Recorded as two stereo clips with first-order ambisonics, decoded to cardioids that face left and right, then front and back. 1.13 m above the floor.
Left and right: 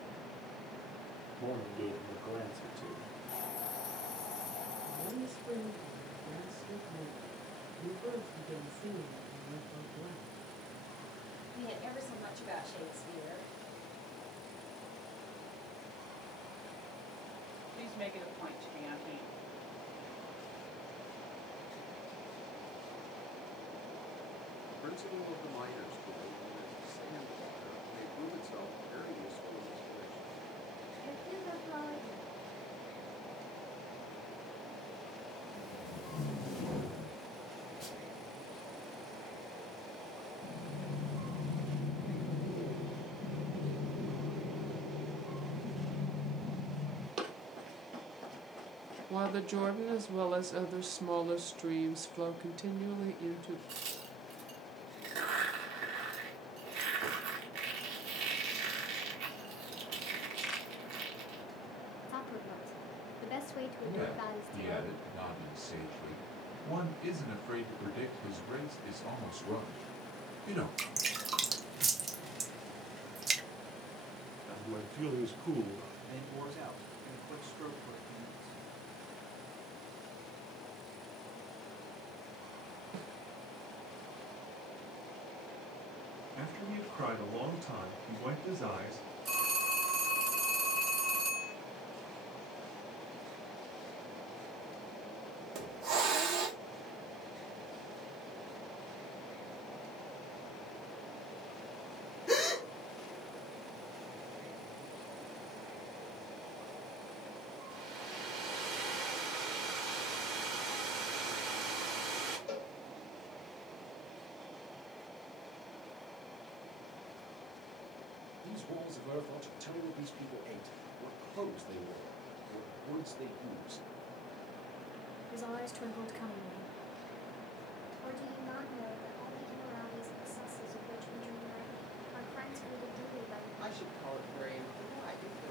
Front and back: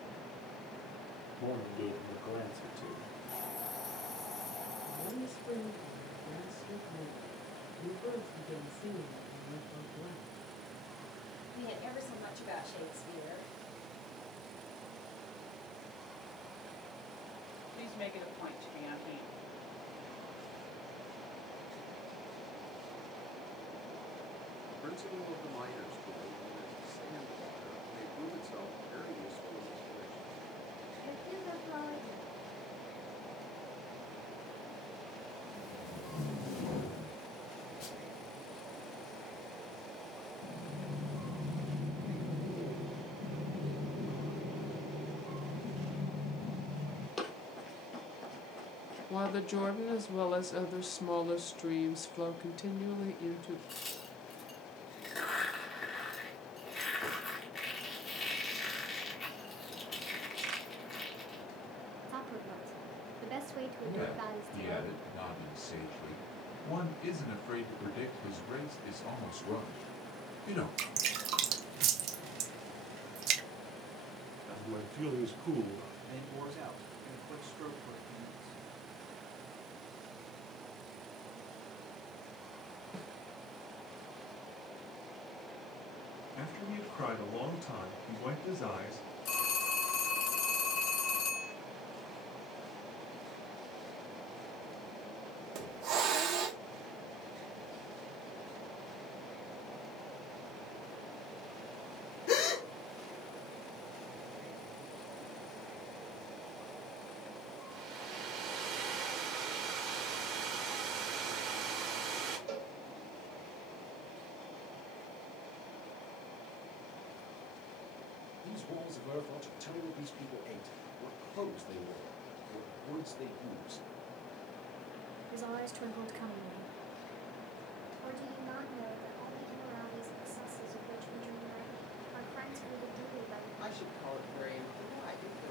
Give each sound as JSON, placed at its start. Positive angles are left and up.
{"t": 1.4, "sound": "a man speaking", "azimuth_deg": -10, "distance_m": 2.0}
{"t": 3.3, "sound": "a hiss", "azimuth_deg": 60, "distance_m": 1.0}
{"t": 4.8, "sound": "a woman speaking", "azimuth_deg": -40, "distance_m": 2.0}
{"t": 11.5, "sound": "a woman speaking", "azimuth_deg": 10, "distance_m": 3.5}
{"t": 17.8, "sound": "a woman speaking", "azimuth_deg": -15, "distance_m": 2.5}
{"t": 24.7, "sound": "a man speaking", "azimuth_deg": 70, "distance_m": 0.8}
{"t": 31.0, "sound": "a woman speaking", "azimuth_deg": -15, "distance_m": 2.0}
{"t": 35.5, "sound": "tape being pulled", "azimuth_deg": 15, "distance_m": 2.0}
{"t": 40.4, "sound": "breathing", "azimuth_deg": 15, "distance_m": 1.8}
{"t": 47.2, "sound": "running footsteps", "azimuth_deg": -60, "distance_m": 1.5}
{"t": 49.1, "sound": "a woman speaking", "azimuth_deg": -50, "distance_m": 0.5}
{"t": 53.7, "sound": "a crack", "azimuth_deg": -70, "distance_m": 1.1}
{"t": 60.4, "sound": "a pop", "azimuth_deg": 175, "distance_m": 1.6}
{"t": 62.1, "sound": "a woman speaking", "azimuth_deg": 130, "distance_m": 0.8}
{"t": 63.8, "sound": "a man speaking", "azimuth_deg": -30, "distance_m": 2.0}
{"t": 70.8, "sound": "dripping", "azimuth_deg": -155, "distance_m": 0.6}
{"t": 74.5, "sound": "a man speaking", "azimuth_deg": -140, "distance_m": 0.7}
{"t": 76.0, "sound": "a man speaking", "azimuth_deg": -140, "distance_m": 1.1}
{"t": 82.9, "sound": "a snare drum", "azimuth_deg": -105, "distance_m": 0.6}
{"t": 86.3, "sound": "a man speaking", "azimuth_deg": -25, "distance_m": 1.8}
{"t": 89.2, "sound": "a phone ringing", "azimuth_deg": -25, "distance_m": 2.0}
{"t": 95.5, "sound": "a hiss", "azimuth_deg": -140, "distance_m": 1.0}
{"t": 102.3, "sound": "a gasp", "azimuth_deg": 10, "distance_m": 0.9}
{"t": 107.7, "sound": "a hair dryer", "azimuth_deg": -140, "distance_m": 1.3}
{"t": 112.5, "sound": "a cowbell", "azimuth_deg": 150, "distance_m": 1.5}
{"t": 118.4, "sound": "a man speaking", "azimuth_deg": -35, "distance_m": 1.4}
{"t": 125.3, "sound": "a woman speaking", "azimuth_deg": 175, "distance_m": 0.7}
{"t": 128.0, "sound": "a woman speaking", "azimuth_deg": 170, "distance_m": 1.7}
{"t": 133.6, "sound": "a woman speaking", "azimuth_deg": -10, "distance_m": 2.5}